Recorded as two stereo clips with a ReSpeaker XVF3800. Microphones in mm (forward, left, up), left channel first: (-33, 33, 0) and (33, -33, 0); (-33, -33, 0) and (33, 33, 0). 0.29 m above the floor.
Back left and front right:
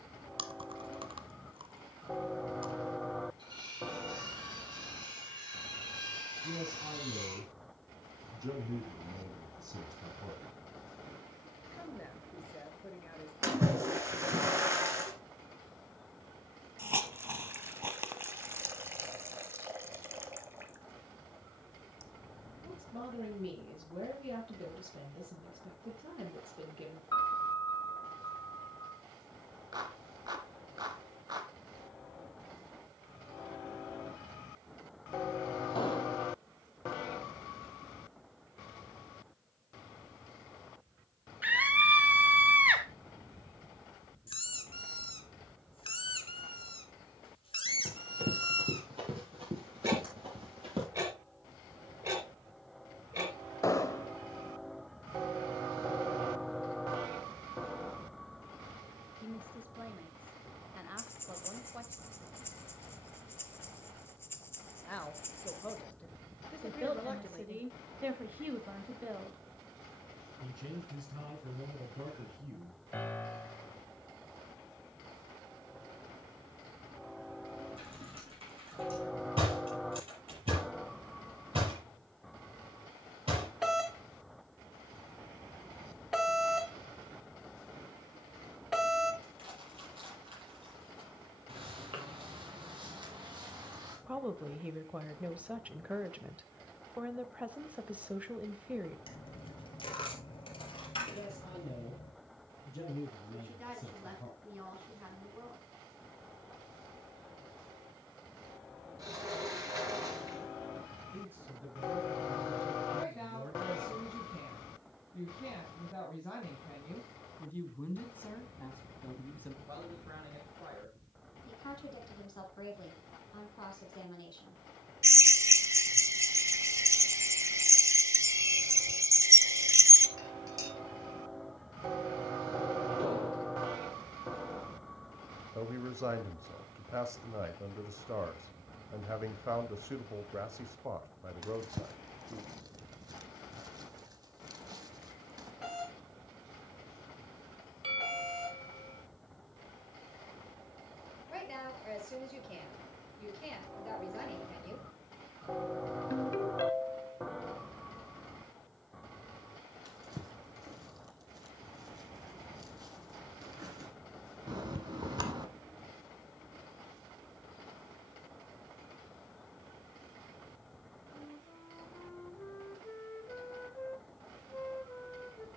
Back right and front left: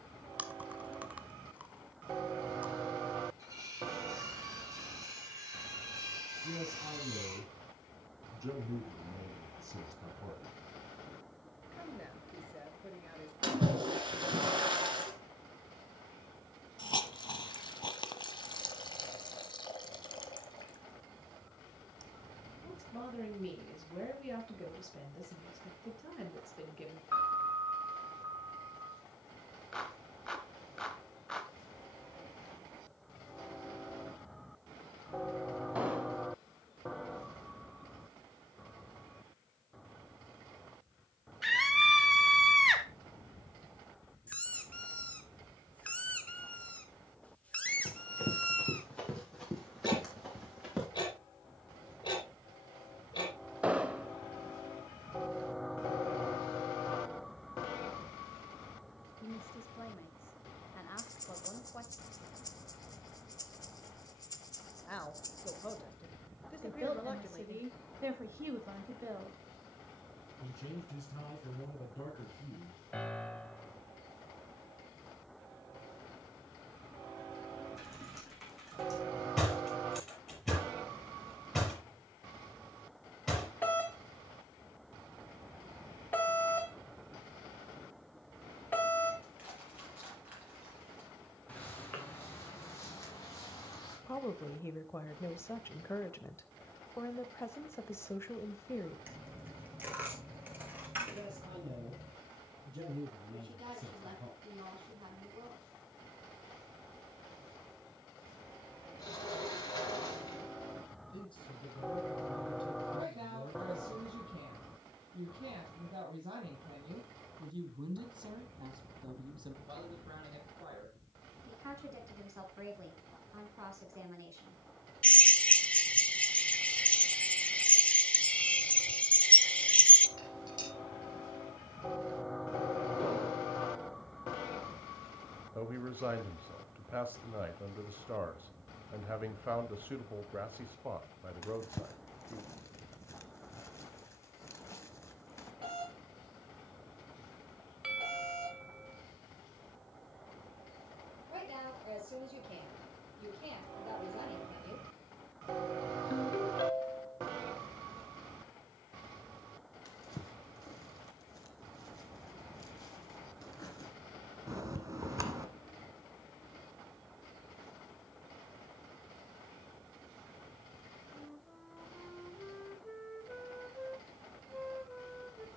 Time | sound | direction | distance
0.4 | chewing | 30° right | 0.6 m
3.4 | cutlery clinking | 10° right | 4 m
6.4 | a man speaking | 5° right | 2.5 m
11.7 | a woman speaking | 110° left | 1.1 m
13.4 | a splash | 15° left | 1.9 m
16.8 | a hiss | 105° right | 0.8 m
22.6 | a woman speaking | 45° right | 5.5 m
27.1 | a piano | 100° left | 3 m
29.7 | a clap | 55° right | 1.3 m
35.8 | an explosion | 120° left | 1.4 m
41.4 | a scream | 45° right | 1.1 m
44.3 | a squeak | 150° left | 0.9 m
47.9 | running footsteps | 75° right | 4 m
49.9 | ticking | 100° right | 4 m
53.6 | an explosion | 115° left | 0.6 m
59.2 | a woman speaking | 95° right | 1.1 m
61.0 | breathing | 170° right | 0.8 m
64.9 | a man speaking | straight behind | 0.9 m
66.6 | a woman speaking | 5° left | 1.3 m
70.4 | a man speaking | 80° right | 3 m
72.9 | a piano | 170° left | 1.0 m
77.7 | typing on a keyboard | 45° right | 5 m
79.4 | a door slam | 45° right | 6 m
83.6 | a doorbell | 125° right | 1.3 m
89.2 | crushing | 30° right | 5.5 m
91.5 | footsteps | 60° right | 3.5 m
94.1 | a woman speaking | 105° right | 1.0 m
99.1 | a dropped coin | 115° left | 1.9 m
101.1 | a man speaking | 75° left | 3 m
103.3 | a woman speaking | 25° left | 3.5 m
109.0 | a sliding door | 90° right | 2.5 m
110.9 | a man speaking | 110° right | 3 m
112.9 | a woman speaking | 60° left | 2.5 m
117.4 | a man speaking | 65° left | 1.7 m
119.7 | a man speaking | 5° left | 4.5 m
121.5 | a woman speaking | 100° left | 3.5 m
125.0 | a drill | 70° right | 0.5 m
130.2 | dishes clattering | 5° left | 3.5 m
133.0 | an explosion | 55° right | 5 m
135.6 | a man speaking | 15° right | 1.1 m
141.4 | a drawer | 80° right | 1.0 m
145.6 | a doorbell | 40° left | 4 m
147.8 | a bell | 40° right | 1.2 m
151.3 | a woman speaking | 50° left | 5.5 m
156.1 | a ringtone | 175° right | 1.1 m
159.8 | a drawer | 90° right | 2 m
164.5 | a bell | 10° right | 1.2 m
171.1 | a flute | 125° left | 1.0 m